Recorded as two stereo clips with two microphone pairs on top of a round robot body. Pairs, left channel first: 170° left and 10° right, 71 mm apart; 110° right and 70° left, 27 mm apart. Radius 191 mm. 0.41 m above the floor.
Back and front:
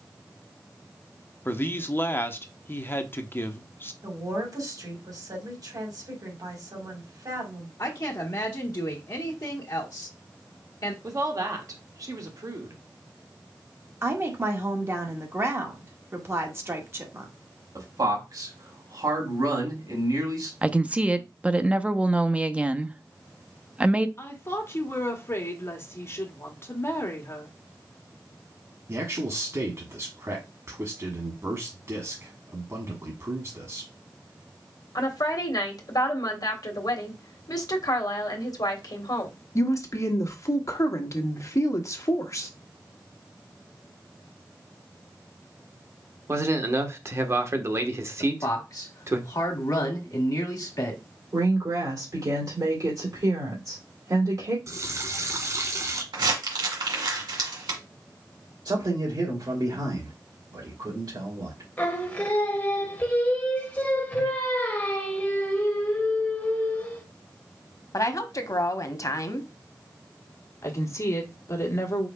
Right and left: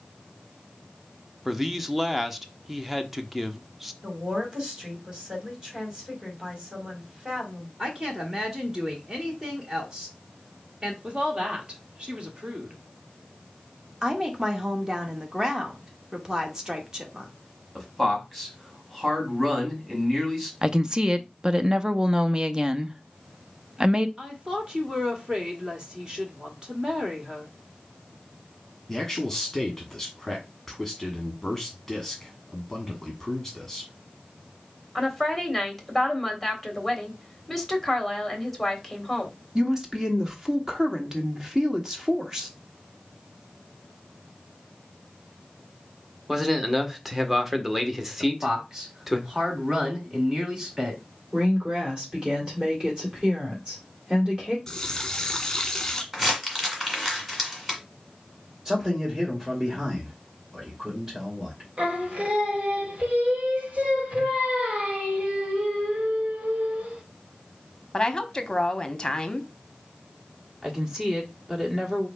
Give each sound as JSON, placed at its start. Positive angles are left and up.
{"t": 1.4, "sound": "a man speaking", "azimuth_deg": 160, "distance_m": 0.9}
{"t": 4.0, "sound": "a woman speaking", "azimuth_deg": 0, "distance_m": 3.0}
{"t": 7.8, "sound": "a woman speaking", "azimuth_deg": 140, "distance_m": 1.6}
{"t": 11.0, "sound": "a woman speaking", "azimuth_deg": 15, "distance_m": 1.6}
{"t": 14.0, "sound": "a woman speaking", "azimuth_deg": -5, "distance_m": 1.6}
{"t": 17.8, "sound": "a man speaking", "azimuth_deg": -25, "distance_m": 3.0}
{"t": 20.6, "sound": "a woman speaking", "azimuth_deg": 20, "distance_m": 0.7}
{"t": 24.2, "sound": "a woman speaking", "azimuth_deg": 130, "distance_m": 1.9}
{"t": 28.9, "sound": "a man speaking", "azimuth_deg": -45, "distance_m": 1.5}
{"t": 35.0, "sound": "a woman speaking", "azimuth_deg": 165, "distance_m": 1.6}
{"t": 39.5, "sound": "a woman speaking", "azimuth_deg": 140, "distance_m": 1.5}
{"t": 46.3, "sound": "a man speaking", "azimuth_deg": -20, "distance_m": 1.2}
{"t": 48.2, "sound": "a man speaking", "azimuth_deg": 145, "distance_m": 1.8}
{"t": 51.3, "sound": "a woman speaking", "azimuth_deg": -5, "distance_m": 2.5}
{"t": 54.7, "sound": "a running tap", "azimuth_deg": -45, "distance_m": 1.4}
{"t": 56.1, "sound": "crumpling", "azimuth_deg": -15, "distance_m": 1.9}
{"t": 58.6, "sound": "a man speaking", "azimuth_deg": -10, "distance_m": 2.5}
{"t": 61.8, "sound": "singing", "azimuth_deg": 105, "distance_m": 1.4}
{"t": 67.9, "sound": "a woman speaking", "azimuth_deg": -165, "distance_m": 1.1}
{"t": 70.6, "sound": "a woman speaking", "azimuth_deg": 140, "distance_m": 1.7}